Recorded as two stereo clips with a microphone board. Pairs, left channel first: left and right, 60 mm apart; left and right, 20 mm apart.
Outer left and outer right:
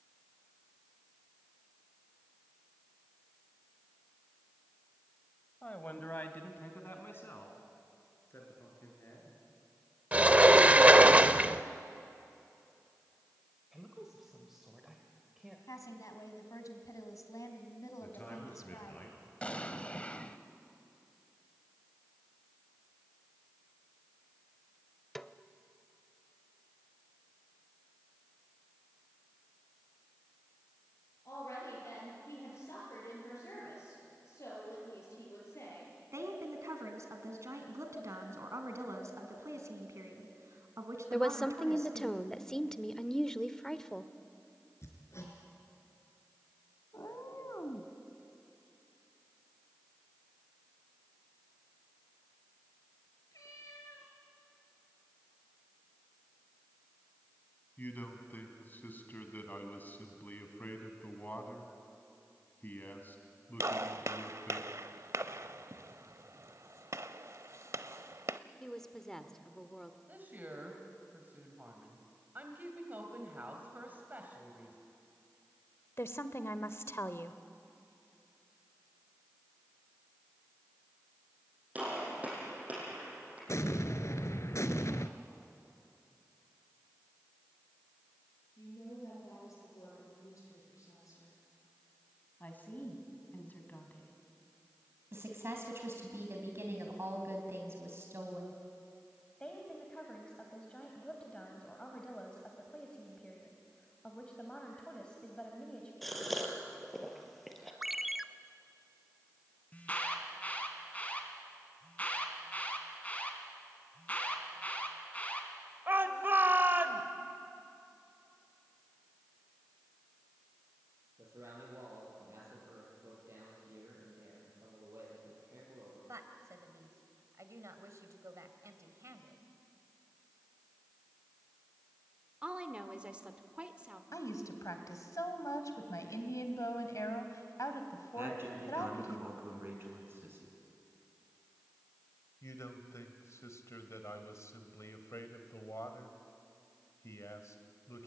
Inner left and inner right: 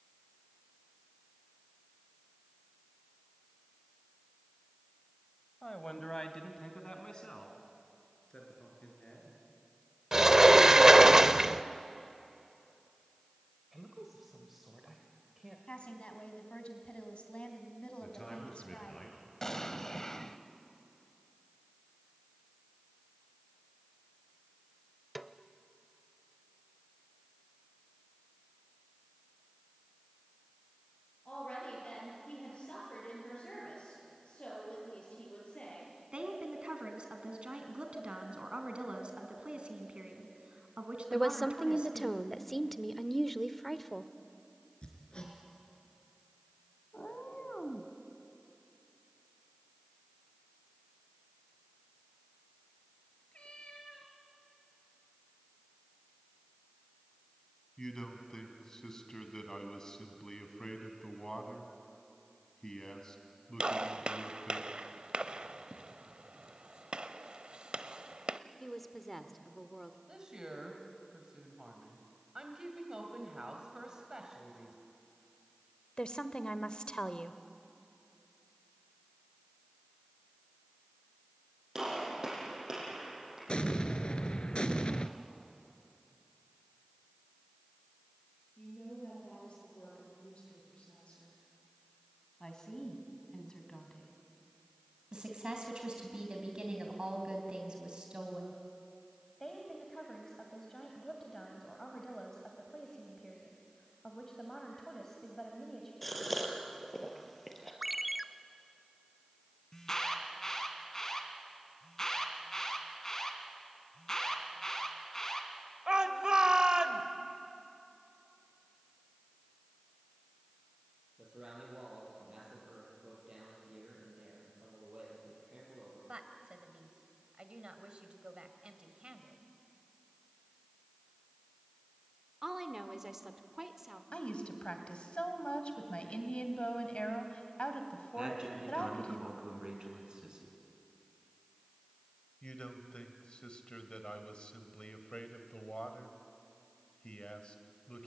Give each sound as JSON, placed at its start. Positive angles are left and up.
{"t": 5.6, "sound": "a man speaking", "side_deg": 25, "distance_m": 1.7}
{"t": 10.1, "sound": "a sliding door", "side_deg": -25, "distance_m": 0.7}
{"t": 13.7, "sound": "a woman speaking", "side_deg": -5, "distance_m": 2.0}
{"t": 15.7, "sound": "a woman speaking", "side_deg": 70, "distance_m": 2.5}
{"t": 18.0, "sound": "a man speaking", "side_deg": 30, "distance_m": 5.5}
{"t": 19.4, "sound": "an explosion", "side_deg": 25, "distance_m": 1.1}
{"t": 25.1, "sound": "a snare drum", "side_deg": 5, "distance_m": 0.7}
{"t": 31.2, "sound": "a woman speaking", "side_deg": 55, "distance_m": 9.5}
{"t": 36.1, "sound": "a woman speaking", "side_deg": -55, "distance_m": 3.5}
{"t": 41.1, "sound": "a woman speaking", "side_deg": 10, "distance_m": 0.9}
{"t": 44.8, "sound": "hammering", "side_deg": 50, "distance_m": 4.0}
{"t": 46.9, "sound": "a cat meowing", "side_deg": 60, "distance_m": 1.8}
{"t": 53.3, "sound": "a cat meowing", "side_deg": 70, "distance_m": 3.5}
{"t": 57.8, "sound": "a man speaking", "side_deg": 30, "distance_m": 3.0}
{"t": 63.6, "sound": "a gunshot", "side_deg": -55, "distance_m": 0.8}
{"t": 68.6, "sound": "a woman speaking", "side_deg": 10, "distance_m": 1.5}
{"t": 70.1, "sound": "a woman speaking", "side_deg": -30, "distance_m": 2.5}
{"t": 76.0, "sound": "a woman speaking", "side_deg": 45, "distance_m": 1.2}
{"t": 81.8, "sound": "a gunshot", "side_deg": -25, "distance_m": 7.0}
{"t": 83.5, "sound": "an explosion", "side_deg": 55, "distance_m": 1.1}
{"t": 88.6, "sound": "a woman speaking", "side_deg": 65, "distance_m": 9.5}
{"t": 92.4, "sound": "a woman speaking", "side_deg": 30, "distance_m": 3.5}
{"t": 95.1, "sound": "a woman speaking", "side_deg": -45, "distance_m": 3.0}
{"t": 99.4, "sound": "a woman speaking", "side_deg": 20, "distance_m": 2.5}
{"t": 106.0, "sound": "a gasp", "side_deg": 5, "distance_m": 3.0}
{"t": 107.8, "sound": "a ringtone", "side_deg": -5, "distance_m": 0.7}
{"t": 109.7, "sound": "an alarm", "side_deg": 25, "distance_m": 2.5}
{"t": 115.9, "sound": "a shout", "side_deg": -35, "distance_m": 1.8}
{"t": 121.2, "sound": "a man speaking", "side_deg": -50, "distance_m": 9.0}
{"t": 126.1, "sound": "a woman speaking", "side_deg": -55, "distance_m": 2.0}
{"t": 132.4, "sound": "a woman speaking", "side_deg": -20, "distance_m": 1.4}
{"t": 134.1, "sound": "a woman speaking", "side_deg": 65, "distance_m": 2.5}
{"t": 138.2, "sound": "a man speaking", "side_deg": -40, "distance_m": 5.5}
{"t": 142.4, "sound": "a man speaking", "side_deg": 55, "distance_m": 2.0}